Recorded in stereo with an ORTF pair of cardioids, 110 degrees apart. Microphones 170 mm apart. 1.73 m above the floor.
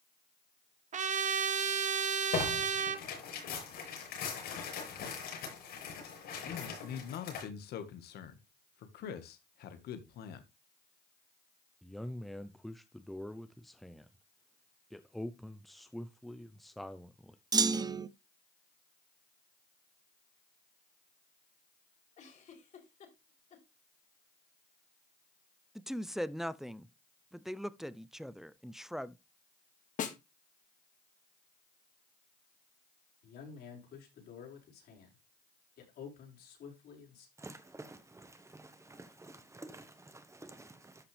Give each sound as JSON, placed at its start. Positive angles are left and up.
{"t": 0.9, "sound": "a trumpet", "azimuth_deg": -45, "distance_m": 1.2}
{"t": 2.3, "sound": "tearing paper", "azimuth_deg": 65, "distance_m": 6.5}
{"t": 6.4, "sound": "a man speaking", "azimuth_deg": 70, "distance_m": 1.6}
{"t": 11.8, "sound": "a man speaking", "azimuth_deg": 0, "distance_m": 0.7}
{"t": 17.5, "sound": "a clunk", "azimuth_deg": -25, "distance_m": 0.6}
{"t": 22.2, "sound": "a giggle", "azimuth_deg": 45, "distance_m": 4.0}
{"t": 25.8, "sound": "a woman speaking", "azimuth_deg": -5, "distance_m": 0.6}
{"t": 30.0, "sound": "a snare drum", "azimuth_deg": 50, "distance_m": 2.0}
{"t": 33.2, "sound": "a man speaking", "azimuth_deg": 65, "distance_m": 5.5}
{"t": 37.4, "sound": "a rattle", "azimuth_deg": -15, "distance_m": 1.3}